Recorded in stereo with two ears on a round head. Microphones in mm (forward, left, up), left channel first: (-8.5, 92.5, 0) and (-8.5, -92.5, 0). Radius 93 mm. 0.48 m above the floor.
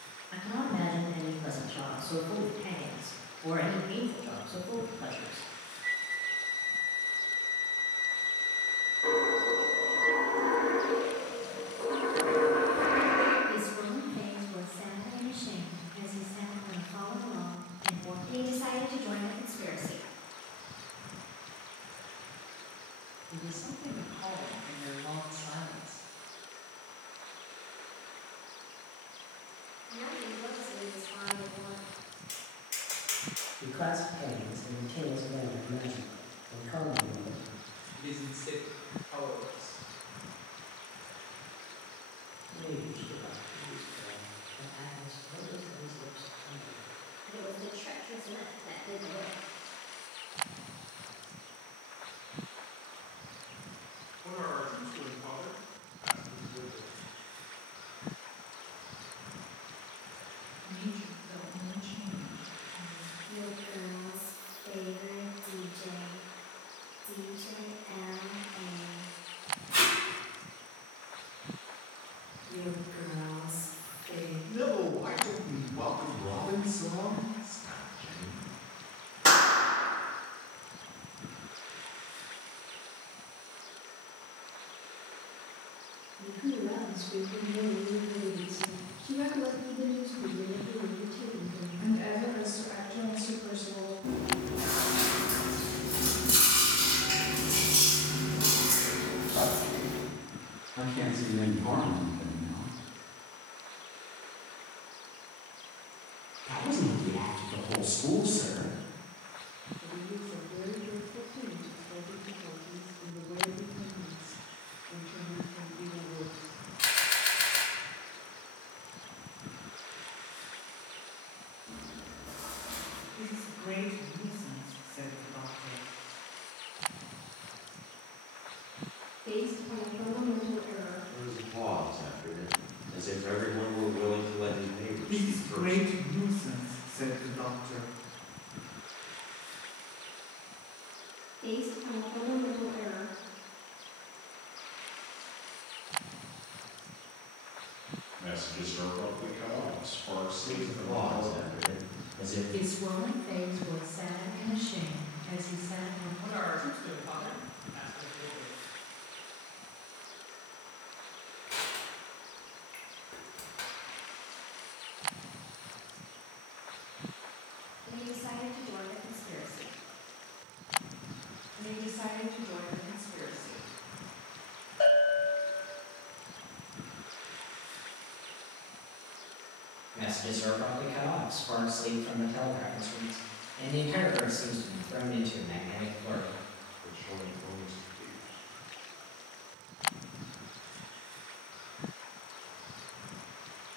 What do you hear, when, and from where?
0.3 s a woman speaking: 10° right (ahead or behind), 0.9 m
5.8 s a flute: 45° right (ahead or behind), 1.1 m
9.0 s a dropped coin: 15° right (ahead or behind), 1.0 m
13.5 s a woman speaking: 25° right (ahead or behind), 0.8 m
18.3 s a woman speaking: 15° right (ahead or behind), 1.3 m
23.3 s a woman speaking: 30° right (ahead or behind), 0.9 m
29.9 s a woman speaking: 15° left (ahead or behind), 1.6 m
32.3 s tapping: 40° left (ahead or behind), 1.0 m
33.6 s a man speaking: 15° left (ahead or behind), 2.0 m
38.0 s a woman speaking: 30° left (ahead or behind), 0.8 m
42.5 s a man speaking: 20° left (ahead or behind), 0.8 m
47.3 s a woman speaking: 5° left (ahead or behind), 1.7 m
54.2 s a man speaking: 15° left (ahead or behind), 0.7 m
60.6 s a woman speaking: 30° right (ahead or behind), 1.1 m
63.3 s a woman speaking: centre (ahead or behind), 1.8 m
69.7 s tape being pulled: 50° right (ahead or behind), 1.0 m
72.5 s a woman speaking: 35° right (ahead or behind), 1.1 m
74.5 s a man speaking: 5° left (ahead or behind), 0.9 m
79.2 s a clap: 40° right (ahead or behind), 1.7 m
86.2 s a woman speaking: 5° left (ahead or behind), 0.7 m
91.8 s a woman speaking: 15° left (ahead or behind), 1.4 m
94.0 s chewing: 25° right (ahead or behind), 0.9 m
100.8 s a man speaking: 20° left (ahead or behind), 1.4 m
106.5 s a woman speaking: 20° left (ahead or behind), 0.7 m
109.8 s a woman speaking: 10° left (ahead or behind), 2.0 m
116.8 s a camera shutter: 75° left (ahead or behind), 0.6 m
121.7 s chewing: 15° right (ahead or behind), 1.8 m
123.1 s a man speaking: 20° left (ahead or behind), 1.4 m
129.2 s a woman speaking: 10° left (ahead or behind), 1.7 m
131.1 s a man speaking: 25° right (ahead or behind), 0.7 m
135.1 s a man speaking: 5° right (ahead or behind), 1.2 m
141.4 s a woman speaking: 10° right (ahead or behind), 1.1 m
148.2 s a man speaking: centre (ahead or behind), 0.9 m
150.4 s a man speaking: 25° left (ahead or behind), 1.4 m
152.5 s a woman speaking: 25° right (ahead or behind), 0.8 m
156.2 s a man speaking: 30° right (ahead or behind), 1.2 m
161.5 s crushing: 35° left (ahead or behind), 0.7 m
167.9 s a woman speaking: 30° left (ahead or behind), 1.5 m
171.6 s a woman speaking: 5° right (ahead or behind), 1.4 m
174.8 s a bell: 40° left (ahead or behind), 0.8 m
179.9 s a man speaking: centre (ahead or behind), 1.4 m
186.8 s a man speaking: 15° left (ahead or behind), 0.7 m